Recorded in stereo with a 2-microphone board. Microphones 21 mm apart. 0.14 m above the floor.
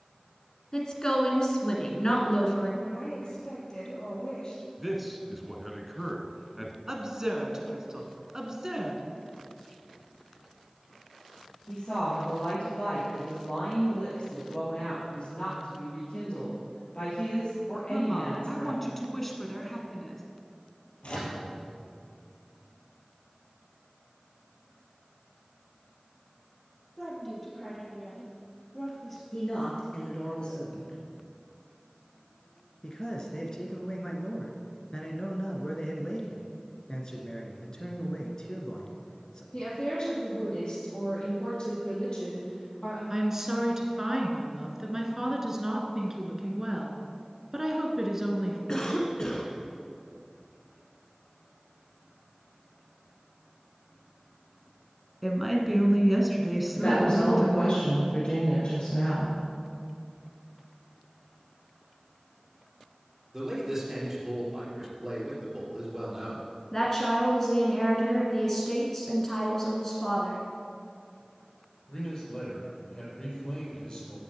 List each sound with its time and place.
0.7 s a woman speaking: 35° left (ahead or behind), 1.7 m
2.8 s a woman speaking: 35° left (ahead or behind), 3.5 m
4.8 s a man speaking: centre (ahead or behind), 1.2 m
6.9 s a woman speaking: 25° right (ahead or behind), 1.3 m
11.7 s a woman speaking: 50° left (ahead or behind), 3.5 m
17.9 s a woman speaking: 10° left (ahead or behind), 1.0 m
21.0 s a microwave: 70° left (ahead or behind), 3 m
27.0 s a woman speaking: 10° left (ahead or behind), 3 m
29.3 s a woman speaking: 45° left (ahead or behind), 2 m
32.8 s a man speaking: 35° left (ahead or behind), 1.5 m
39.5 s a woman speaking: 50° left (ahead or behind), 3.5 m
43.1 s a woman speaking: 20° right (ahead or behind), 1.5 m
48.7 s a cough: 30° left (ahead or behind), 1.5 m
55.2 s a woman speaking: centre (ahead or behind), 1.1 m
56.8 s a woman speaking: 45° left (ahead or behind), 1.9 m
63.3 s a man speaking: 20° right (ahead or behind), 3 m
66.7 s a woman speaking: 20° left (ahead or behind), 1.4 m
71.9 s a man speaking: 35° left (ahead or behind), 4 m